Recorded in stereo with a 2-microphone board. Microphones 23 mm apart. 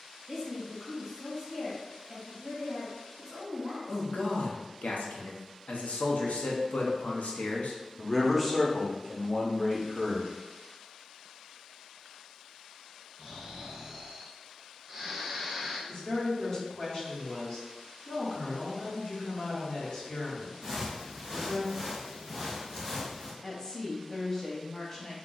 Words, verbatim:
This means the crew is so scared that here they are, it's only us. Oh God, gasped Kenneth, as the soldiers set foot upon the stairs. The river circled in one great curve. His very first question was, "No, Colonel, how did you come out on that experiment?" At sea, Thursday, March ninth.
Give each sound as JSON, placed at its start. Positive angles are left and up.
{"t": 0.3, "sound": "a woman speaking", "side_deg": -20, "distance_m": 1.2}
{"t": 3.9, "sound": "a man speaking", "side_deg": 75, "distance_m": 0.7}
{"t": 8.0, "sound": "a man speaking", "side_deg": 5, "distance_m": 0.6}
{"t": 13.2, "sound": "snoring", "side_deg": -15, "distance_m": 1.4}
{"t": 15.9, "sound": "a woman speaking", "side_deg": 30, "distance_m": 1.1}
{"t": 20.6, "sound": "footsteps", "side_deg": -15, "distance_m": 1.8}
{"t": 23.4, "sound": "a woman speaking", "side_deg": 20, "distance_m": 0.8}